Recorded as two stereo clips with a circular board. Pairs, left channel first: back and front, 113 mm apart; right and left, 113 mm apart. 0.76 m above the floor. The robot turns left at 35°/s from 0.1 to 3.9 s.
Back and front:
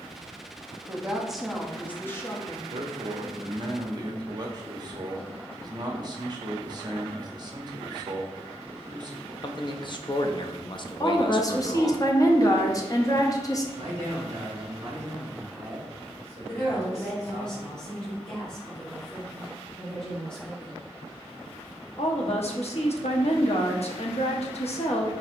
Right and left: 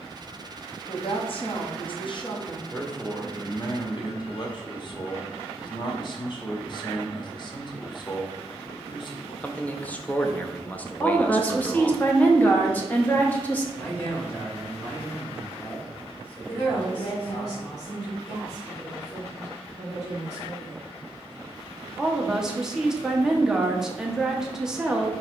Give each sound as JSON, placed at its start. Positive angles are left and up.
{"t": 0.9, "sound": "a woman speaking", "azimuth_deg": -70, "distance_m": 0.9}
{"t": 2.7, "sound": "a man speaking", "azimuth_deg": -5, "distance_m": 0.9}
{"t": 9.4, "sound": "a man speaking", "azimuth_deg": -160, "distance_m": 0.5}
{"t": 11.0, "sound": "a woman speaking", "azimuth_deg": -150, "distance_m": 0.8}
{"t": 13.8, "sound": "a man speaking", "azimuth_deg": -55, "distance_m": 1.9}
{"t": 16.5, "sound": "a woman speaking", "azimuth_deg": -95, "distance_m": 2.0}
{"t": 22.0, "sound": "a woman speaking", "azimuth_deg": 175, "distance_m": 0.9}